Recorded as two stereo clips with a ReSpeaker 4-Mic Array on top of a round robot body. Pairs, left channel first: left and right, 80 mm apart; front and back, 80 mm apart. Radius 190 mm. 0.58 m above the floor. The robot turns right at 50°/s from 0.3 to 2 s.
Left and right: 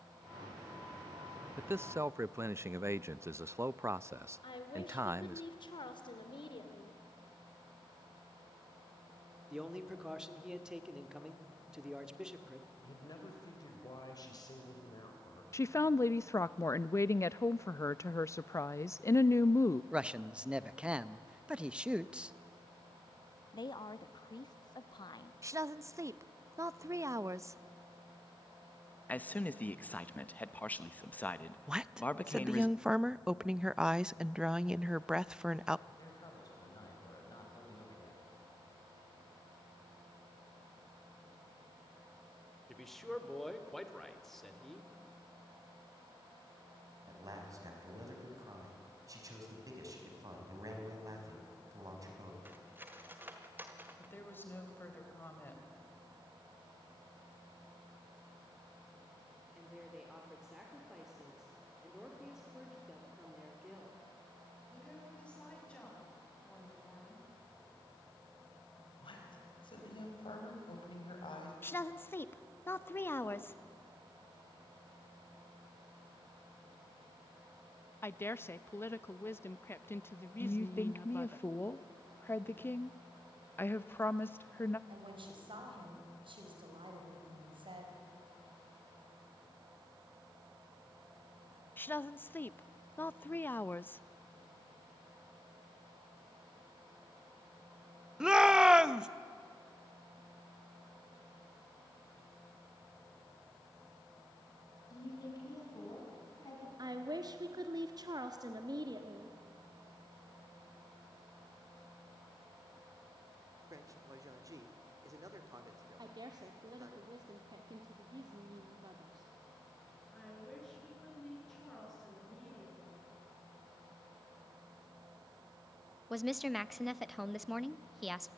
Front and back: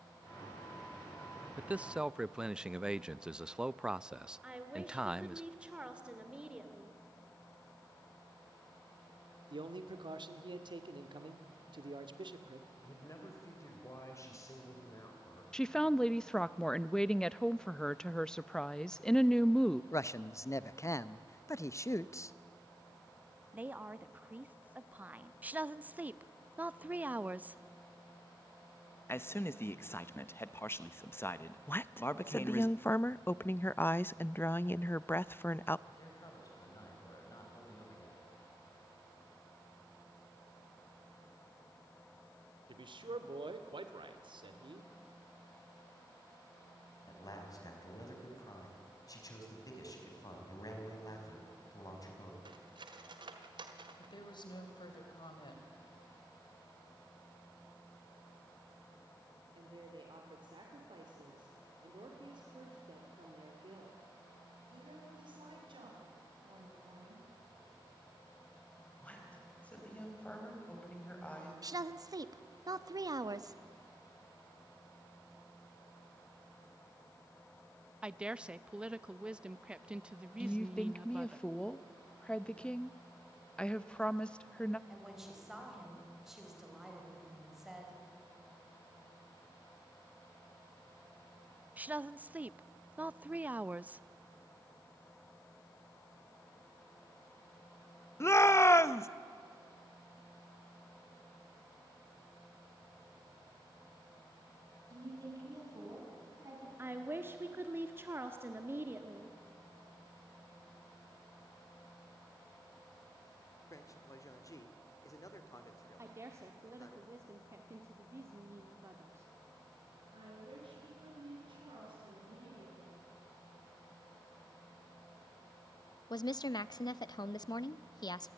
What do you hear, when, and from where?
1.6 s a man speaking: 130° right, 0.7 m; by 5.4 s 110° right, 0.7 m
4.4 s a woman speaking: 105° left, 2.5 m
9.5 s a man speaking: 170° right, 2 m
12.8 s a man speaking: 50° left, 3.5 m
15.5 s a woman speaking: 75° left, 0.6 m
19.9 s a man speaking: 20° right, 0.9 m
23.5 s a woman speaking: 115° left, 1.1 m
25.4 s a woman speaking: 120° right, 0.8 m
29.1 s a man speaking: 35° left, 1.2 m
31.7 s a woman speaking: 20° right, 0.7 m
35.9 s a man speaking: 45° left, 5 m
42.7 s a man speaking: 175° left, 2.5 m
47.1 s a man speaking: 45° right, 5.5 m
52.5 s cutlery clinking: 155° right, 1.7 m
54.0 s a woman speaking: 25° left, 3.5 m
59.5 s a woman speaking: 175° right, 3 m
64.7 s a woman speaking: 165° left, 7 m
69.0 s a woman speaking: 75° left, 5.5 m
71.6 s a woman speaking: 150° left, 1.2 m
78.0 s a woman speaking: 115° left, 1.0 m
80.4 s a woman speaking: 65° left, 1.1 m
84.9 s a woman speaking: 95° right, 4.5 m
91.8 s a woman speaking: 130° left, 0.6 m
98.2 s a shout: 15° right, 1.0 m
104.9 s a woman speaking: 130° left, 7.5 m
106.8 s a woman speaking: 120° right, 1.8 m
113.7 s a man speaking: 45° right, 2.5 m
116.0 s a woman speaking: 125° right, 1.5 m
120.1 s a woman speaking: 175° left, 10 m
126.1 s a woman speaking: straight ahead, 0.8 m